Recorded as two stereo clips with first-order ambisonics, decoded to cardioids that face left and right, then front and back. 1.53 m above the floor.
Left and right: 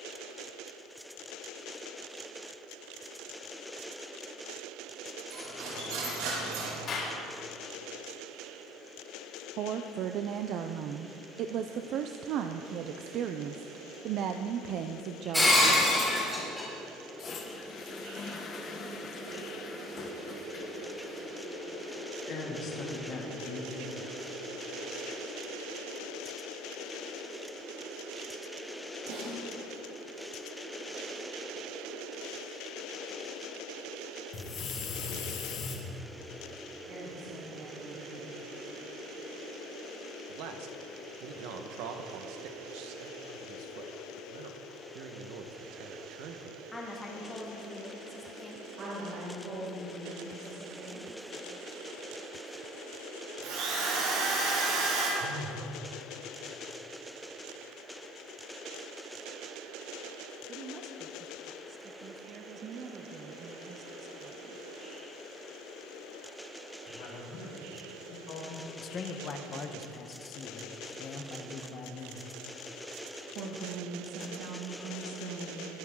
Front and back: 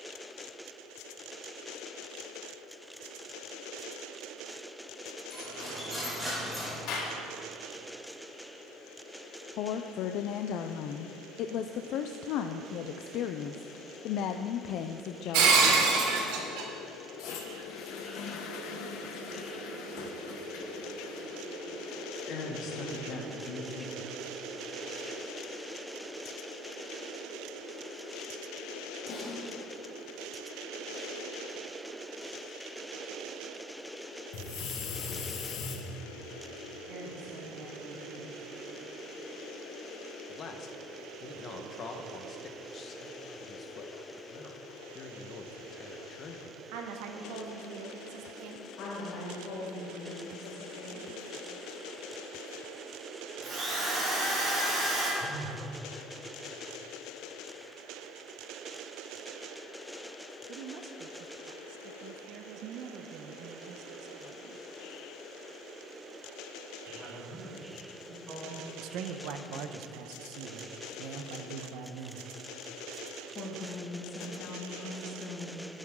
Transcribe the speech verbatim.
For Ferdinand Armand, it was the first time he had experienced the maddening pangs of jealousy. And studied that in the future. Last, Little John trod upon the stage, stepping his foot off the ground, hearing the noise of the tenor turn. I'm not having told you to do this again. I'm not having told you to do this again. But he must be perplexed that the affair has never been in the business of a string of black barges passed the sea, manned by blue-clad men. Poor Billy somehow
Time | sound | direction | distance
5.3 | cutlery clinking | 90° right | 4.5 m
6.9 | a clap | 35° left | 4 m
9.6 | a woman speaking | 45° right | 0.5 m
15.3 | breaking glass | straight behind | 3.5 m
17.2 | a toilet flushing | 30° left | 1.2 m
22.3 | a woman speaking | 40° left | 2 m
29.1 | a snare drum | 60° right | 6.5 m
34.3 | a hiss | 40° left | 1.7 m
36.9 | a woman speaking | 135° right | 4 m
40.3 | a man speaking | 60° right | 1.2 m
46.7 | a woman speaking | 170° left | 1.9 m
48.8 | a woman speaking | 45° right | 5.5 m
53.4 | a drill | 110° right | 4.5 m
55.2 | a phone buzzing | 60° right | 2.5 m
60.5 | a woman speaking | 145° right | 0.7 m
66.8 | a man speaking | 110° left | 6 m
68.8 | a man speaking | 150° left | 1.0 m
73.3 | a woman speaking | 65° right | 1.8 m